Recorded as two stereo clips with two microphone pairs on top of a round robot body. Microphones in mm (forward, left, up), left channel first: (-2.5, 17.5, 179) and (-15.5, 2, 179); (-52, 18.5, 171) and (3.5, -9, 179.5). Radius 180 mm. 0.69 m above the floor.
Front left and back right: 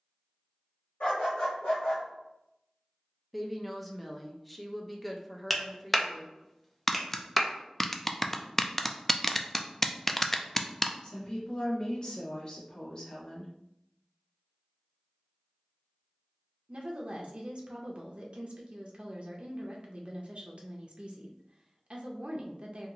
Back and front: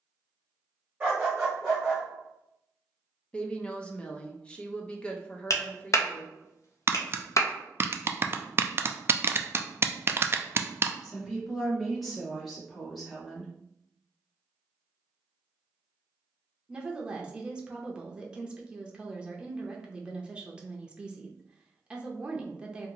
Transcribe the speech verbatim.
Baby knows Millie. She will be good for her and for you. Some people are made so, I suppose, Helen. Nevertheless, it is probable that conspicuous colors are indirectly beneficial to many species, as a warning that they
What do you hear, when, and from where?
1.0 s a dog barking: 45° left, 0.9 m; by 2.0 s 75° left, 0.5 m
3.3 s a woman speaking: 140° left, 0.8 m
5.5 s a clap: 140° left, 0.8 m
6.9 s tapping: 10° right, 0.5 m
11.0 s a woman speaking: 75° left, 1.1 m
16.7 s a woman speaking: 105° right, 0.6 m